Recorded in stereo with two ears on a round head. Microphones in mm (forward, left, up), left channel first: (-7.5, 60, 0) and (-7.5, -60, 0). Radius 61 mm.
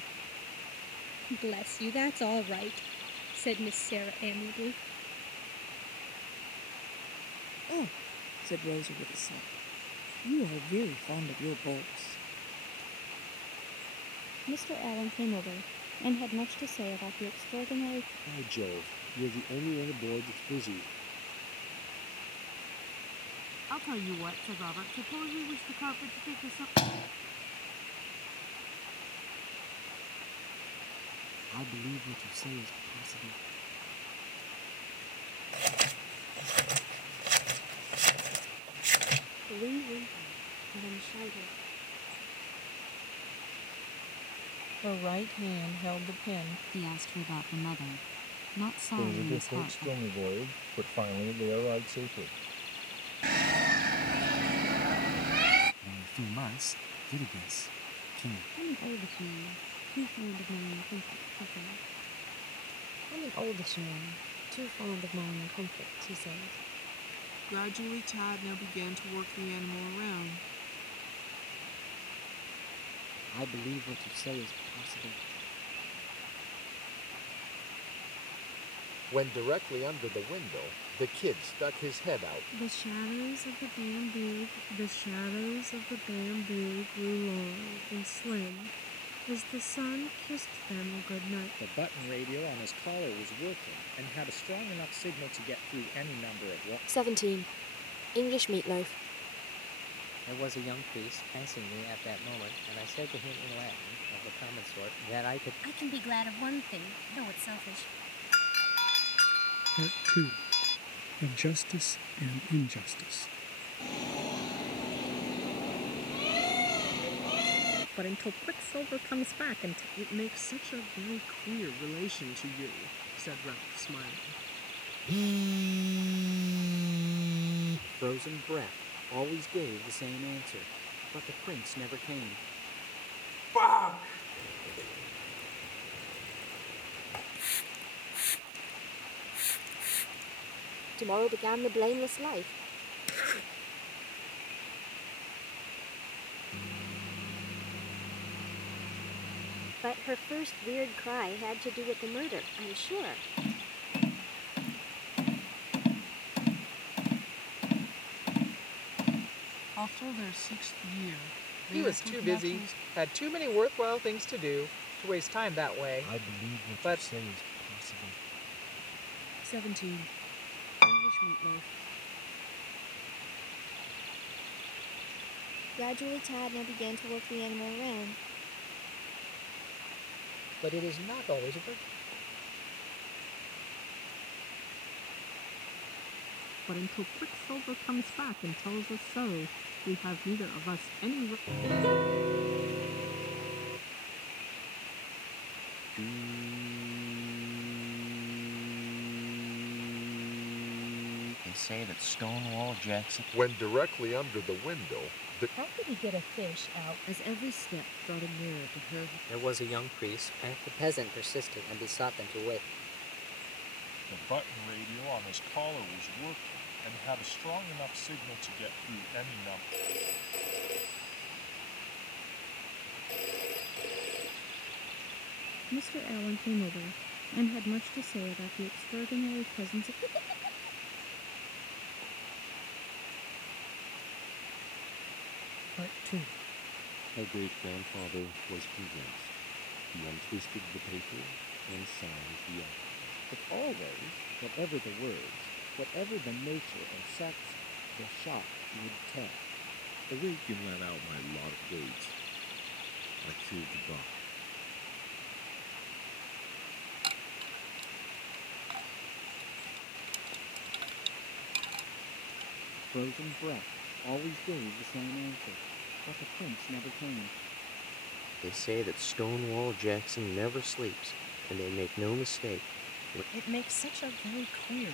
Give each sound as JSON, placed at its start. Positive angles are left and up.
{"t": 1.3, "sound": "a woman speaking", "side_deg": 45}
{"t": 7.7, "sound": "a woman speaking", "side_deg": 70}
{"t": 14.5, "sound": "a woman speaking", "side_deg": 30}
{"t": 18.3, "sound": "a man speaking", "side_deg": 60}
{"t": 23.7, "sound": "a woman speaking", "side_deg": -15}
{"t": 26.8, "sound": "a door slam", "side_deg": 40}
{"t": 31.5, "sound": "a man speaking", "side_deg": -30}
{"t": 35.5, "sound": "scissors", "side_deg": -60}
{"t": 39.5, "sound": "a woman speaking", "side_deg": -35}
{"t": 44.8, "sound": "a woman speaking", "side_deg": 40}
{"t": 46.7, "sound": "a woman speaking", "side_deg": 40}
{"t": 49.0, "sound": "a man speaking", "side_deg": -45}
{"t": 53.2, "sound": "a bird", "side_deg": -70}
{"t": 55.8, "sound": "a man speaking", "side_deg": 30}
{"t": 58.6, "sound": "a woman speaking", "side_deg": 85}
{"t": 63.1, "sound": "a woman speaking", "side_deg": -30}
{"t": 67.5, "sound": "a woman speaking", "side_deg": 55}
{"t": 73.3, "sound": "a man speaking", "side_deg": 30}
{"t": 79.1, "sound": "a man speaking", "side_deg": -40}
{"t": 82.5, "sound": "a woman speaking", "side_deg": 65}
{"t": 84.7, "sound": "a woman speaking", "side_deg": 20}
{"t": 91.6, "sound": "a man speaking", "side_deg": 80}
{"t": 96.9, "sound": "a woman speaking", "side_deg": 30}
{"t": 100.3, "sound": "a man speaking", "side_deg": 55}
{"t": 105.6, "sound": "a woman speaking", "side_deg": 70}
{"t": 108.3, "sound": "a doorbell", "side_deg": 60}
{"t": 109.8, "sound": "a man speaking", "side_deg": 75}
{"t": 113.8, "sound": "a bird", "side_deg": 30}
{"t": 118.0, "sound": "a woman speaking", "side_deg": 15}
{"t": 120.0, "sound": "a woman speaking", "side_deg": 5}
{"t": 125.1, "sound": "a phone buzzing", "side_deg": -30}
{"t": 127.8, "sound": "a man speaking", "side_deg": -30}
{"t": 133.6, "sound": "a shout", "side_deg": 20}
{"t": 137.3, "sound": "a hiss", "side_deg": 75}
{"t": 141.0, "sound": "a woman speaking", "side_deg": -35}
{"t": 143.1, "sound": "a zipper", "side_deg": 65}
{"t": 146.5, "sound": "a microwave", "side_deg": 40}
{"t": 149.8, "sound": "a woman speaking", "side_deg": -10}
{"t": 153.4, "sound": "a rattle", "side_deg": 45}
{"t": 159.8, "sound": "a woman speaking", "side_deg": 10}
{"t": 161.7, "sound": "a woman speaking", "side_deg": -10}
{"t": 166.0, "sound": "a man speaking", "side_deg": 0}
{"t": 169.4, "sound": "a woman speaking", "side_deg": 65}
{"t": 170.8, "sound": "a piano", "side_deg": 50}
{"t": 175.8, "sound": "a woman speaking", "side_deg": 35}
{"t": 180.6, "sound": "a man speaking", "side_deg": 50}
{"t": 186.7, "sound": "a woman speaking", "side_deg": 35}
{"t": 191.5, "sound": "a piano", "side_deg": -45}
{"t": 195.9, "sound": "singing", "side_deg": 25}
{"t": 201.4, "sound": "a man speaking", "side_deg": 10}
{"t": 203.3, "sound": "a man speaking", "side_deg": 10}
{"t": 205.6, "sound": "a woman speaking", "side_deg": -40}
{"t": 207.1, "sound": "a woman speaking", "side_deg": 50}
{"t": 209.3, "sound": "a man speaking", "side_deg": 25}
{"t": 210.7, "sound": "a man speaking", "side_deg": -35}
{"t": 214.1, "sound": "a man speaking", "side_deg": 45}
{"t": 219.7, "sound": "a phone ringing", "side_deg": 75}
{"t": 225.7, "sound": "a woman speaking", "side_deg": 20}
{"t": 230.0, "sound": "a giggle", "side_deg": 85}
{"t": 235.8, "sound": "a man speaking", "side_deg": 15}
{"t": 237.2, "sound": "a man speaking", "side_deg": 35}
{"t": 243.3, "sound": "a man speaking", "side_deg": 65}
{"t": 250.1, "sound": "a man speaking", "side_deg": 50}
{"t": 257.0, "sound": "a chime", "side_deg": -40}
{"t": 262.8, "sound": "a man speaking", "side_deg": 50}
{"t": 268.4, "sound": "a man speaking", "side_deg": 5}
{"t": 273.3, "sound": "a woman speaking", "side_deg": 60}